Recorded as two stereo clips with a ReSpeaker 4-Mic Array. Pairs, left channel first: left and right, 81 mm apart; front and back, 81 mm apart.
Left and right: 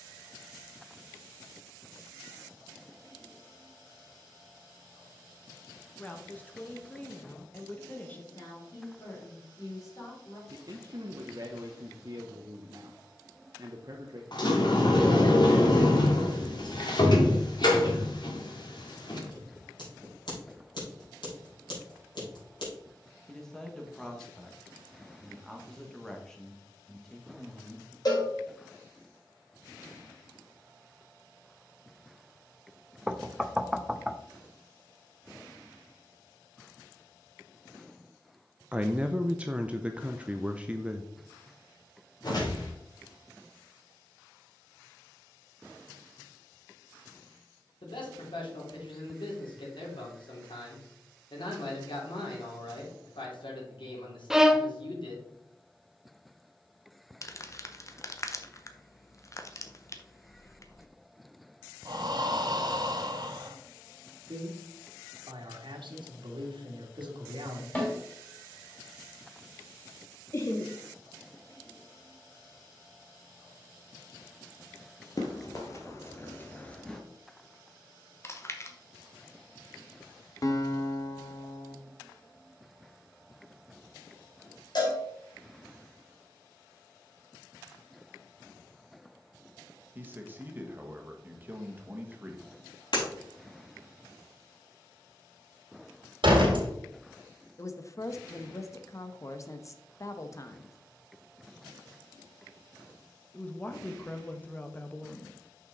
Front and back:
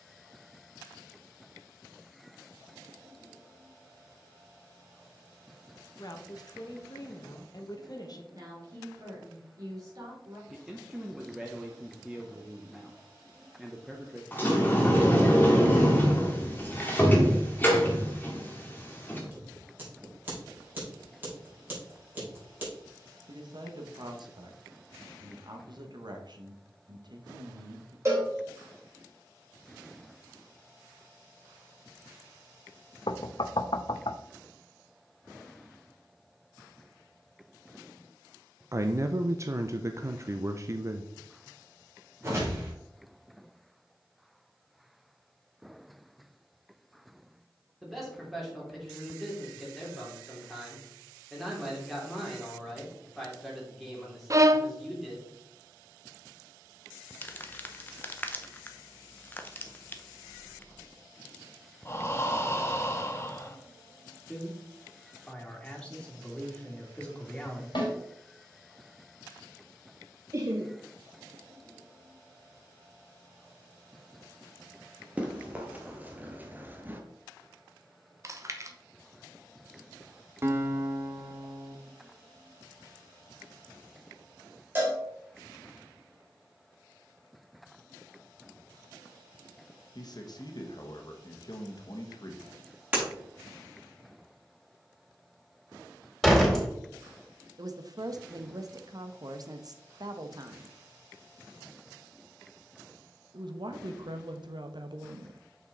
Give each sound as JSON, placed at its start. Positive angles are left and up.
{"t": 6.0, "sound": "a woman speaking", "azimuth_deg": 25, "distance_m": 1.3}
{"t": 8.3, "sound": "a woman speaking", "azimuth_deg": 135, "distance_m": 4.0}
{"t": 10.5, "sound": "a man speaking", "azimuth_deg": -100, "distance_m": 0.9}
{"t": 14.3, "sound": "a sliding door", "azimuth_deg": 65, "distance_m": 1.8}
{"t": 19.3, "sound": "scissors", "azimuth_deg": 115, "distance_m": 4.0}
{"t": 23.3, "sound": "a man speaking", "azimuth_deg": 175, "distance_m": 1.4}
{"t": 28.1, "sound": "a cowbell", "azimuth_deg": 125, "distance_m": 4.0}
{"t": 33.1, "sound": "knocking", "azimuth_deg": -10, "distance_m": 0.5}
{"t": 38.7, "sound": "a man speaking", "azimuth_deg": -155, "distance_m": 0.5}
{"t": 42.2, "sound": "a whoosh", "azimuth_deg": 125, "distance_m": 3.5}
{"t": 47.8, "sound": "a man speaking", "azimuth_deg": 90, "distance_m": 2.5}
{"t": 54.3, "sound": "a violin", "azimuth_deg": -170, "distance_m": 0.5}
{"t": 57.2, "sound": "crumpling", "azimuth_deg": 55, "distance_m": 0.8}
{"t": 61.9, "sound": "breathing", "azimuth_deg": -60, "distance_m": 0.9}
{"t": 64.3, "sound": "a man speaking", "azimuth_deg": -80, "distance_m": 1.8}
{"t": 67.8, "sound": "a snare drum", "azimuth_deg": 20, "distance_m": 3.0}
{"t": 70.3, "sound": "laughter", "azimuth_deg": 135, "distance_m": 0.8}
{"t": 75.2, "sound": "running footsteps", "azimuth_deg": 110, "distance_m": 1.7}
{"t": 78.2, "sound": "chewing", "azimuth_deg": 140, "distance_m": 1.0}
{"t": 80.4, "sound": "a guitar", "azimuth_deg": 125, "distance_m": 1.0}
{"t": 84.8, "sound": "a cowbell", "azimuth_deg": 115, "distance_m": 3.0}
{"t": 90.0, "sound": "a man speaking", "azimuth_deg": -25, "distance_m": 1.2}
{"t": 92.9, "sound": "breaking glass", "azimuth_deg": 110, "distance_m": 4.5}
{"t": 96.2, "sound": "a door slam", "azimuth_deg": -90, "distance_m": 2.5}
{"t": 97.6, "sound": "a woman speaking", "azimuth_deg": 140, "distance_m": 0.9}
{"t": 103.3, "sound": "a woman speaking", "azimuth_deg": 160, "distance_m": 1.0}